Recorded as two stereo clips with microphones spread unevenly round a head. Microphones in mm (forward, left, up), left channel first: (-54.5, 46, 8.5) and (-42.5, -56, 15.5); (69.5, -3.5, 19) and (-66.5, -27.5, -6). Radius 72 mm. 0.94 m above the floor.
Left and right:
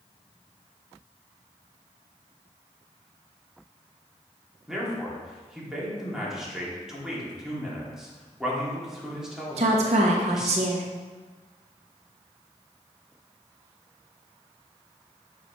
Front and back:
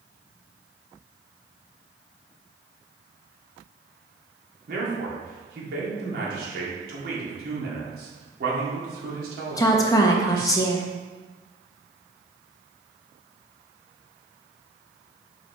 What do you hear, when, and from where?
4.7 s a man speaking: 170° right, 2 m
9.6 s a woman speaking: 60° right, 1.0 m